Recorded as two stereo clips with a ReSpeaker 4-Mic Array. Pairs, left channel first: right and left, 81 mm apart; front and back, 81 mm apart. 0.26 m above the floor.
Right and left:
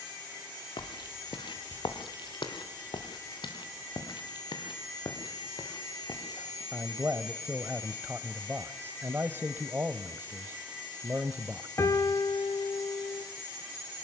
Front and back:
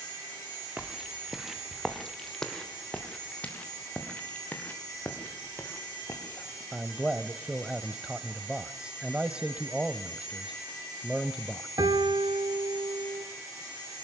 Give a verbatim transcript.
I'm glad that Phil Adams taught me to box, and I say to all youngsters, learn to box.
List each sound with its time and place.
0.8 s footsteps: 100° right, 3.5 m; by 6.6 s 60° right, 5.5 m
6.7 s a man speaking: 115° left, 1.0 m
11.8 s a piano: 145° right, 2.5 m